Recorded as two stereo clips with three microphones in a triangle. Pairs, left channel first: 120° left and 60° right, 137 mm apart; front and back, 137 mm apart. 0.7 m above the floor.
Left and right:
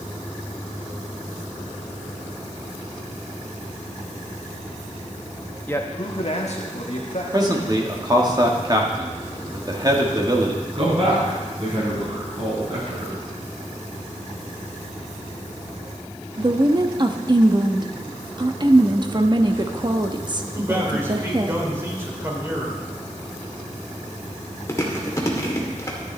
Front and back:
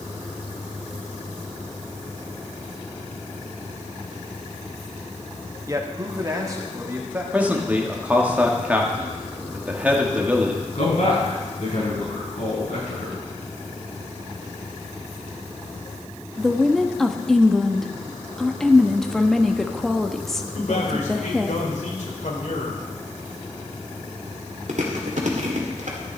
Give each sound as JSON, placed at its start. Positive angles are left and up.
{"t": 5.7, "sound": "a man speaking", "azimuth_deg": 170, "distance_m": 0.9}
{"t": 7.3, "sound": "a man speaking", "azimuth_deg": -105, "distance_m": 1.6}
{"t": 10.8, "sound": "a man speaking", "azimuth_deg": -15, "distance_m": 6.0}
{"t": 16.4, "sound": "a woman speaking", "azimuth_deg": -85, "distance_m": 0.8}
{"t": 20.5, "sound": "a man speaking", "azimuth_deg": 10, "distance_m": 2.5}
{"t": 24.7, "sound": "chewing", "azimuth_deg": -175, "distance_m": 1.8}